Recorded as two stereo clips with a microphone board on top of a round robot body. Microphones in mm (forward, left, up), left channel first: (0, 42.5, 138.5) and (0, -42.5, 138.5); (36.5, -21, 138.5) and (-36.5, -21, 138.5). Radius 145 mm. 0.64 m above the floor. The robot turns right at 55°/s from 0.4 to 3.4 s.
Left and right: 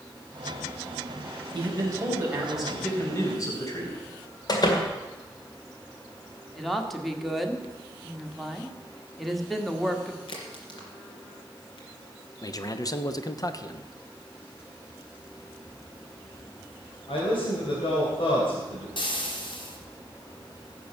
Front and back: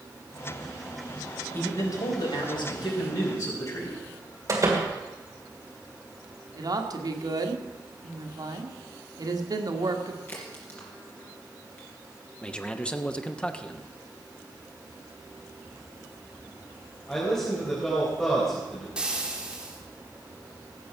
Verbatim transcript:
He had been told that Alice had given news of the tree. It ought to be good, he replied. It has been the work of... Major Anderson was a Kentuckian. I listened to the dull thuds of the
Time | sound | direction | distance
1.5 | a man speaking | 60° right | 4 m
4.5 | a door slam | 135° left | 2 m
6.5 | a woman speaking | straight behind | 1.6 m
10.3 | a crack | 65° left | 2.5 m
12.4 | a man speaking | 70° left | 1.0 m
17.1 | a man speaking | 80° left | 3.5 m
19.0 | frying | 105° left | 2.5 m